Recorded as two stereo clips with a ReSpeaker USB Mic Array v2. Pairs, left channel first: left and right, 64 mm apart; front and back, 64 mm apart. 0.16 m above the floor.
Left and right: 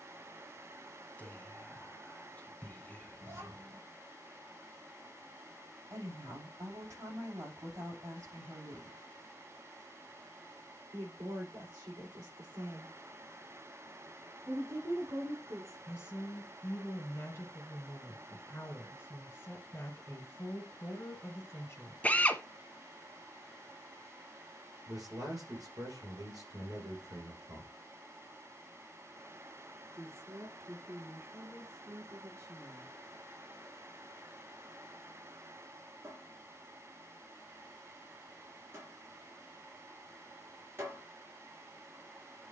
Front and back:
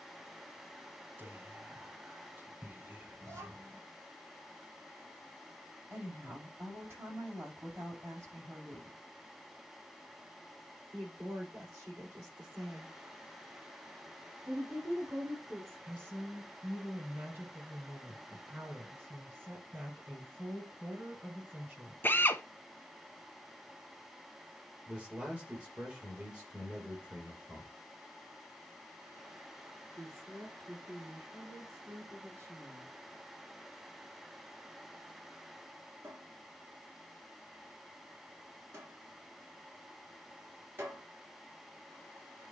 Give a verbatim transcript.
Dare to be you. Anyhow, I will try my luck without asking her leave. He ignored Bathsheba just the same. I will give you the golden fruit. Listening, even in magic of removal, for hours he has set back a full quarter of a century. This last expression leads to another train of thought. He slept with the eternal sleep of a child.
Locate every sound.
1.2 s whispering: 145° left, 2 m
3.2 s a child speaking: 135° right, 4.5 m
5.9 s a woman speaking: 125° right, 7 m
10.9 s a woman speaking: 120° right, 6 m
14.5 s a woman speaking: 135° right, 5 m
15.9 s a woman speaking: 125° left, 2 m
22.0 s a drill: 35° left, 0.7 m
24.9 s a man speaking: 110° right, 4 m
29.9 s a woman speaking: 135° right, 3 m
36.0 s a cupboard door: 130° right, 3 m